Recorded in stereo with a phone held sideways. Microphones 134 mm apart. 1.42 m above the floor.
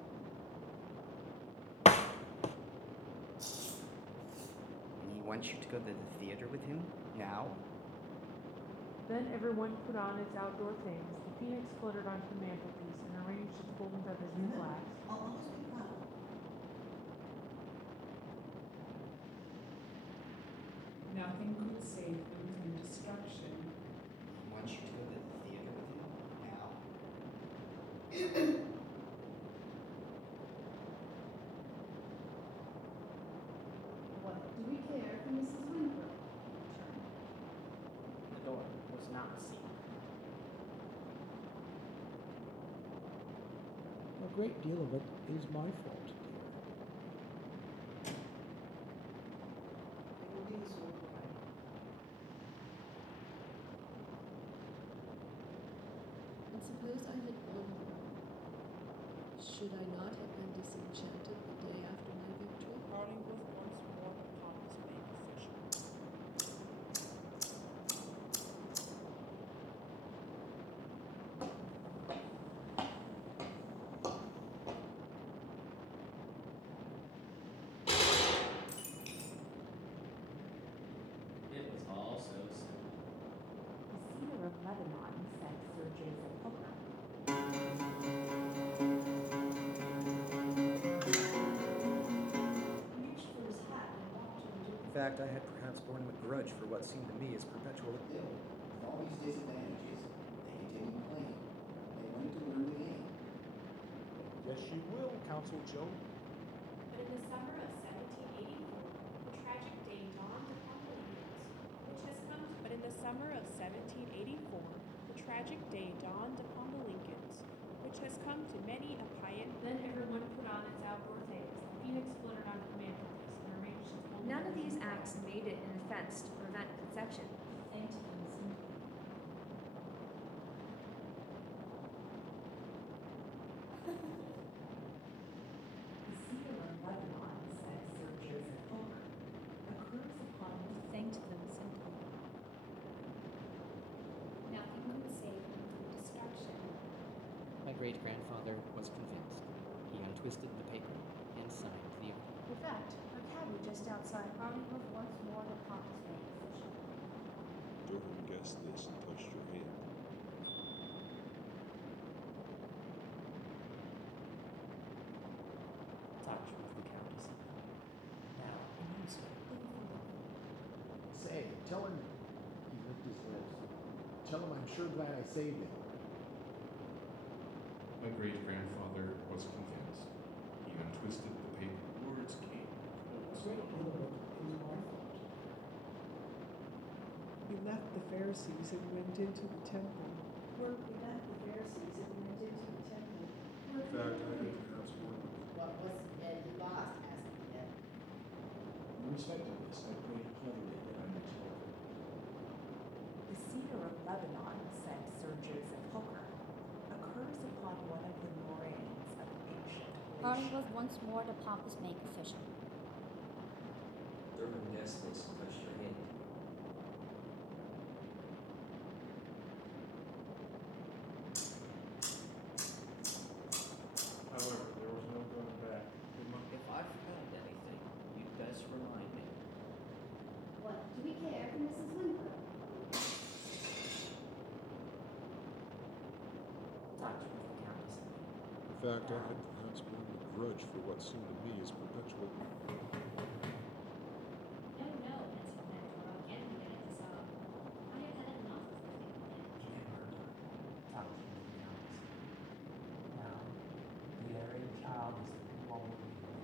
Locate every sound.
1.9 s a door slam: 55° left (ahead or behind), 0.6 m
3.4 s chewing: 25° right (ahead or behind), 9 m
5.0 s a man speaking: 15° right (ahead or behind), 0.9 m
9.1 s a woman speaking: 25° left (ahead or behind), 0.8 m
14.3 s a man speaking: 25° right (ahead or behind), 8.5 m
21.1 s a woman speaking: 85° left, 2.5 m
24.2 s a man speaking: 70° left (ahead or behind), 3.5 m
28.1 s throat clearing: 80° left, 4 m
34.1 s a woman speaking: 30° right (ahead or behind), 2 m
38.3 s a man speaking: 35° left (ahead or behind), 2 m
44.2 s a man speaking: 45° left (ahead or behind), 0.6 m
48.0 s a microwave: 70° left (ahead or behind), 1.1 m
50.2 s a man speaking: 35° right (ahead or behind), 4.5 m
56.5 s a woman speaking: 40° right (ahead or behind), 1.2 m
62.9 s a woman speaking: 70° right (ahead or behind), 0.8 m
65.7 s ticking: 25° left (ahead or behind), 1.2 m
71.4 s footsteps: 15° right (ahead or behind), 3 m; by 74.8 s 25° right (ahead or behind), 1.9 m
77.9 s a gunshot: 50° left (ahead or behind), 2 m
81.5 s a man speaking: 5° left (ahead or behind), 4 m
83.9 s a woman speaking: 20° right (ahead or behind), 1.0 m
87.3 s a guitar: 10° right (ahead or behind), 0.9 m
92.9 s a woman speaking: 55° right (ahead or behind), 6 m
94.8 s a man speaking: 20° right (ahead or behind), 0.8 m
98.1 s a man speaking: 40° left (ahead or behind), 2.5 m
104.2 s a man speaking: 30° left (ahead or behind), 1.1 m
106.9 s a woman speaking: 75° right (ahead or behind), 5.5 m
112.6 s a woman speaking: 70° left (ahead or behind), 0.7 m
119.6 s a woman speaking: 60° left (ahead or behind), 2.5 m
124.2 s a woman speaking: 5° left (ahead or behind), 1.7 m
127.5 s a woman speaking: 50° right (ahead or behind), 5 m
133.7 s laughter: 10° right (ahead or behind), 3 m
136.1 s a woman speaking: 35° left (ahead or behind), 5 m
140.7 s a woman speaking: 90° right, 1.0 m
144.4 s a woman speaking: 75° left (ahead or behind), 2.5 m
147.7 s a man speaking: 50° right (ahead or behind), 0.6 m
152.5 s a woman speaking: 25° left (ahead or behind), 2 m
154.4 s a woman speaking: 20° right (ahead or behind), 1.1 m
157.9 s a man speaking: 65° left (ahead or behind), 0.8 m
160.4 s a chime: 20° right (ahead or behind), 8.5 m
166.2 s a woman speaking: 70° left (ahead or behind), 1.4 m
168.8 s a man speaking: 70° right (ahead or behind), 1.6 m
171.1 s a man speaking: 45° left (ahead or behind), 1.0 m
178.0 s a man speaking: 75° left (ahead or behind), 2 m
181.9 s a man speaking: 85° right, 2.0 m
183.3 s a man speaking: 80° left, 5.5 m
187.5 s a woman speaking: 80° left, 1.1 m
190.9 s a woman speaking: 45° left (ahead or behind), 3.5 m
193.8 s a man speaking: 20° left (ahead or behind), 2.5 m
195.6 s a woman speaking: 65° right (ahead or behind), 5 m
199.0 s a man speaking: 60° right (ahead or behind), 1.8 m
203.3 s a woman speaking: 25° right (ahead or behind), 2 m
210.2 s a woman speaking: 40° right (ahead or behind), 0.6 m
214.4 s a man speaking: 25° left (ahead or behind), 6 m
221.3 s ticking: 20° left (ahead or behind), 5 m
224.3 s a man speaking: 45° left (ahead or behind), 1.7 m
226.5 s a man speaking: 70° left (ahead or behind), 1.7 m
230.5 s a woman speaking: 5° right (ahead or behind), 3.5 m
232.9 s breaking glass: 25° right (ahead or behind), 8.5 m
237.0 s a woman speaking: 35° right (ahead or behind), 3 m
238.7 s a man speaking: 45° left (ahead or behind), 0.6 m
242.4 s knocking: 40° left (ahead or behind), 1.5 m
244.7 s a woman speaking: 40° left (ahead or behind), 7 m
249.6 s a man speaking: 40° right (ahead or behind), 7 m
250.9 s a woman speaking: 25° right (ahead or behind), 9.5 m